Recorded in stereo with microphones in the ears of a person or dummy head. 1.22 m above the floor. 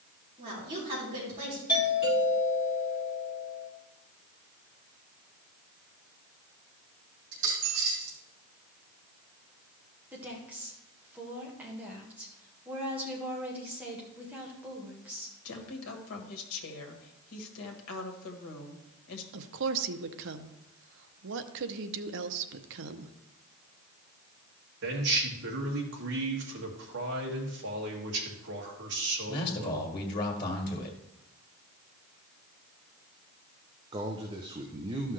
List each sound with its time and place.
0.4 s a woman speaking: 30° right (ahead or behind), 3.5 m
1.7 s a doorbell: 30° left (ahead or behind), 5 m
7.3 s a dropped coin: 65° right (ahead or behind), 3.5 m
10.1 s a woman speaking: 10° right (ahead or behind), 1.8 m
15.4 s a woman speaking: 80° left, 1.5 m
19.3 s a woman speaking: 65° right (ahead or behind), 0.8 m
24.8 s a man speaking: 60° right (ahead or behind), 2 m
29.3 s a man speaking: 40° left (ahead or behind), 1.6 m
33.9 s a man speaking: 25° right (ahead or behind), 0.7 m